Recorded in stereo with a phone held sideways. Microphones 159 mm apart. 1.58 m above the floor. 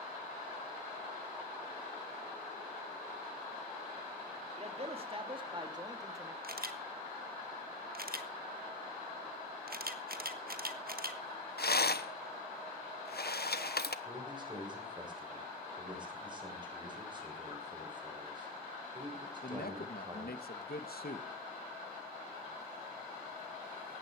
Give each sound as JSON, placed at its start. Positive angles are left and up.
{"t": 4.6, "sound": "a man speaking", "side_deg": -40, "distance_m": 3.5}
{"t": 6.4, "sound": "a camera shutter", "side_deg": -70, "distance_m": 1.6}
{"t": 11.6, "sound": "a rattle", "side_deg": 85, "distance_m": 1.1}
{"t": 14.1, "sound": "a man speaking", "side_deg": -30, "distance_m": 7.5}
{"t": 19.4, "sound": "a man speaking", "side_deg": 75, "distance_m": 1.6}